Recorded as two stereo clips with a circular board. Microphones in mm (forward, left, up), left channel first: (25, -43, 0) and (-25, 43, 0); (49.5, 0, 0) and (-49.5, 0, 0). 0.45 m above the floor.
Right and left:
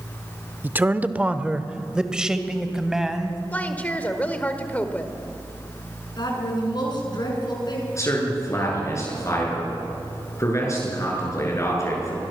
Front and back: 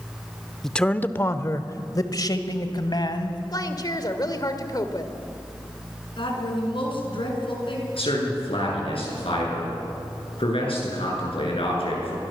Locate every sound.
0.6 s a man speaking: 80° left, 0.8 m; by 3.4 s 35° left, 2.5 m
3.5 s a woman speaking: 5° left, 1.8 m
6.2 s a woman speaking: 20° right, 5.5 m
7.9 s a man speaking: 5° right, 7.5 m